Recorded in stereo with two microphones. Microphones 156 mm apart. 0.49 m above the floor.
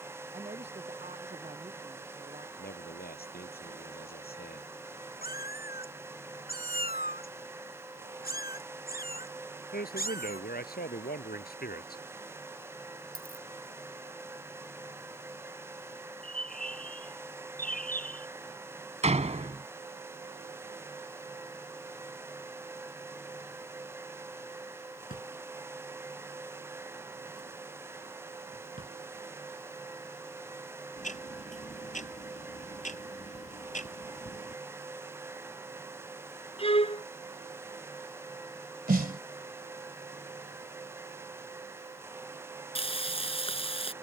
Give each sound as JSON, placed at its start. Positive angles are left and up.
{"t": 0.3, "sound": "a man speaking", "side_deg": -45}
{"t": 2.6, "sound": "a man speaking", "side_deg": 80}
{"t": 5.2, "sound": "a cat meowing", "side_deg": 85}
{"t": 9.7, "sound": "a man speaking", "side_deg": 75}
{"t": 13.2, "sound": "a dropped coin", "side_deg": -70}
{"t": 16.2, "sound": "a bird", "side_deg": 60}
{"t": 19.0, "sound": "a door slam", "side_deg": -45}
{"t": 25.1, "sound": "a drawer", "side_deg": 60}
{"t": 31.0, "sound": "ticking", "side_deg": 50}
{"t": 36.6, "sound": "a violin", "side_deg": 40}
{"t": 38.9, "sound": "a snare drum", "side_deg": -70}
{"t": 42.8, "sound": "frying", "side_deg": 40}